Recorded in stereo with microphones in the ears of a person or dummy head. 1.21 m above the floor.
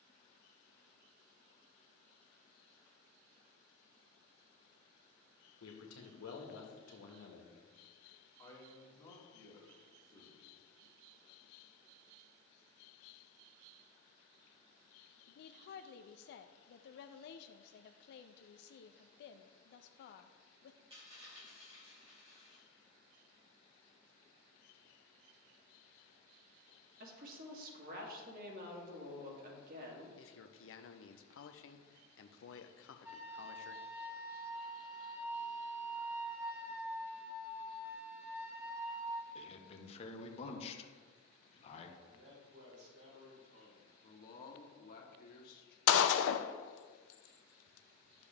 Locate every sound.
5.6 s a man speaking: 75° left (ahead or behind), 1.7 m
8.4 s a man speaking: 15° left (ahead or behind), 2.5 m
15.3 s a woman speaking: 65° left (ahead or behind), 0.5 m
20.9 s a dropped coin: 30° right (ahead or behind), 4 m
27.0 s a woman speaking: 50° right (ahead or behind), 2 m
30.2 s a man speaking: 55° left (ahead or behind), 0.7 m
33.0 s a flute: 10° right (ahead or behind), 1.1 m
39.4 s a man speaking: 35° left (ahead or behind), 1.1 m
42.0 s a man speaking: 85° right, 3.5 m
44.0 s a man speaking: 55° left (ahead or behind), 2.0 m
45.9 s a gunshot: 75° left (ahead or behind), 0.6 m